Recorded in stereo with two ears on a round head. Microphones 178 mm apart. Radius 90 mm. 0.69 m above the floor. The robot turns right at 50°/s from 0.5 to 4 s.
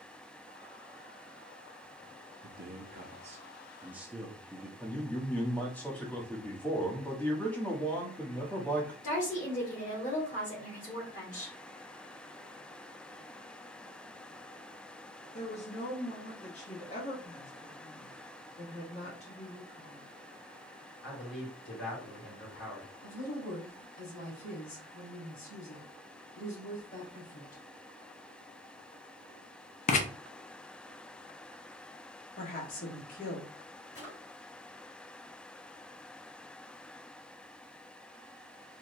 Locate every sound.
2.4 s a man speaking: 85° right, 0.8 m; by 4.7 s 10° right, 0.8 m
4.8 s a man speaking: 10° left (ahead or behind), 1.4 m
9.0 s a woman speaking: 40° left (ahead or behind), 3 m
15.3 s a woman speaking: 35° left (ahead or behind), 1.7 m
21.0 s a man speaking: 60° left (ahead or behind), 3 m
23.0 s a woman speaking: 40° left (ahead or behind), 3 m
29.9 s writing: 35° left (ahead or behind), 0.6 m
32.4 s a woman speaking: 45° left (ahead or behind), 1.6 m
34.0 s a drawer: 35° left (ahead or behind), 3 m